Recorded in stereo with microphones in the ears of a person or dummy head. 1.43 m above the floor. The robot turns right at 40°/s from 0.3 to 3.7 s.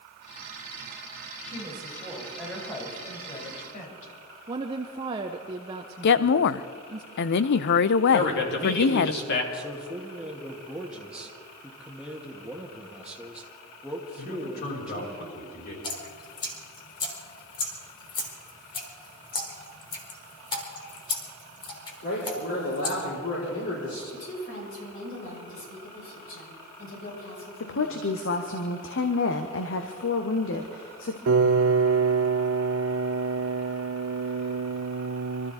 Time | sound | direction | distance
1.5 | a woman speaking | 45° right | 5 m
4.5 | a woman speaking | 30° right (ahead or behind) | 0.8 m
6.0 | a woman speaking | 65° left (ahead or behind) | 0.6 m
8.1 | a man speaking | 60° left (ahead or behind) | 3 m
9.5 | a man speaking | 10° right (ahead or behind) | 1.9 m
14.2 | a man speaking | 55° left (ahead or behind) | 5 m
15.8 | dripping | 30° left (ahead or behind) | 3 m
22.0 | a man speaking | 70° left (ahead or behind) | 4.5 m
24.1 | a woman speaking | 50° left (ahead or behind) | 7 m
27.6 | a woman speaking | 70° left (ahead or behind) | 1.1 m
31.3 | a piano | 80° right | 0.8 m